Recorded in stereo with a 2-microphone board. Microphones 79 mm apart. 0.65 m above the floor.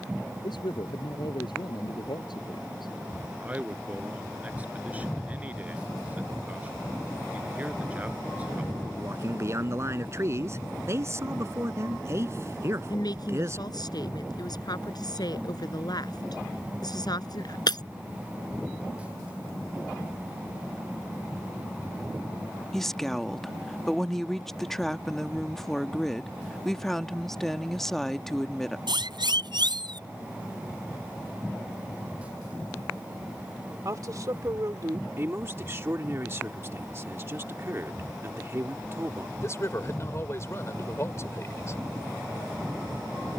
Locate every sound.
0.4 s a man speaking: 70° left (ahead or behind)
3.4 s a man speaking: 20° right (ahead or behind)
9.0 s a man speaking: 40° right (ahead or behind)
12.9 s a woman speaking: 60° left (ahead or behind)
17.7 s breaking glass: 65° left (ahead or behind)
22.7 s a woman speaking: 5° left (ahead or behind)
28.9 s a siren: 75° right (ahead or behind); by 30.0 s 70° right (ahead or behind)
33.9 s a woman speaking: 50° right (ahead or behind)
35.2 s a man speaking: 35° right (ahead or behind)
39.4 s a man speaking: 40° left (ahead or behind)